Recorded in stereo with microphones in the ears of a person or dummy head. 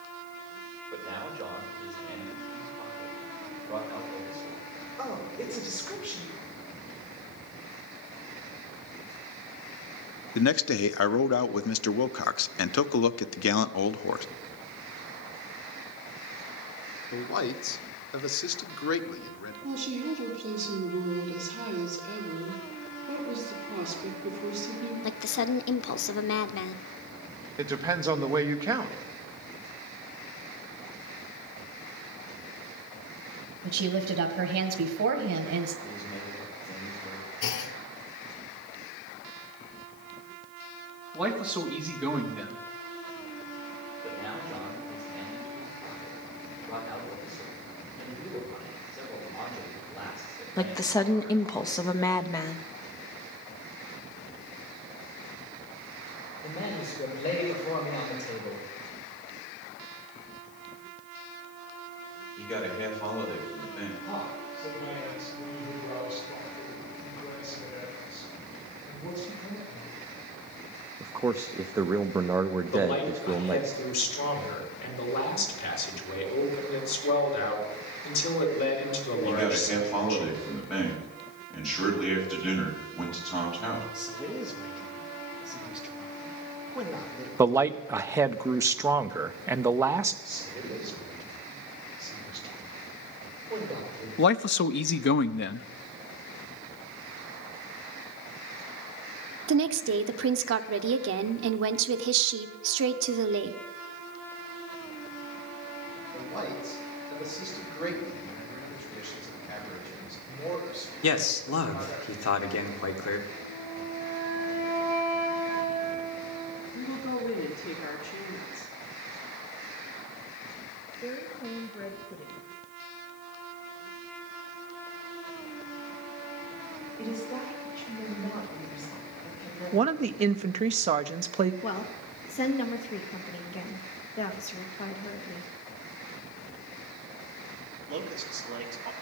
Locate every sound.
0.9 s a man speaking: 20° right (ahead or behind), 5 m; by 4.6 s 5° right (ahead or behind), 7 m
5.0 s a woman speaking: 5° right (ahead or behind), 5 m
10.3 s a man speaking: 75° left (ahead or behind), 0.6 m
17.1 s a man speaking: 70° left (ahead or behind), 1.0 m
19.6 s a woman speaking: 35° right (ahead or behind), 4.5 m
25.0 s a woman speaking: 60° left (ahead or behind), 0.7 m
27.6 s a woman speaking: 20° right (ahead or behind), 1.2 m
33.6 s a woman speaking: 85° right, 1.8 m
35.8 s a man speaking: 30° left (ahead or behind), 5 m
37.4 s a clunk: 60° left (ahead or behind), 0.9 m
41.1 s a man speaking: 5° right (ahead or behind), 3 m
44.0 s a man speaking: 5° left (ahead or behind), 5 m
50.6 s a woman speaking: 15° left (ahead or behind), 0.8 m
56.4 s a man speaking: 35° left (ahead or behind), 4.5 m
62.4 s a man speaking: 15° left (ahead or behind), 7 m
64.0 s a man speaking: 20° left (ahead or behind), 6 m
71.0 s a man speaking: 15° right (ahead or behind), 0.6 m
72.7 s a man speaking: 55° left (ahead or behind), 4 m
79.2 s a man speaking: 5° left (ahead or behind), 9 m
83.9 s a man speaking: 5° right (ahead or behind), 3 m
87.4 s a man speaking: 10° right (ahead or behind), 0.6 m
90.2 s a man speaking: 20° right (ahead or behind), 7 m
94.2 s a man speaking: 60° left (ahead or behind), 0.5 m
99.5 s a woman speaking: 65° right (ahead or behind), 1.0 m
106.1 s a man speaking: 15° left (ahead or behind), 9 m
111.0 s a man speaking: 80° left, 1.6 m
113.3 s a flute: 5° right (ahead or behind), 8 m
116.7 s a woman speaking: 60° left (ahead or behind), 3.5 m
121.0 s a woman speaking: 15° left (ahead or behind), 1.5 m
127.0 s a woman speaking: 20° left (ahead or behind), 7.5 m
129.7 s a woman speaking: 35° right (ahead or behind), 0.6 m
131.6 s a woman speaking: 35° left (ahead or behind), 1.7 m
137.9 s a man speaking: 55° right (ahead or behind), 2.5 m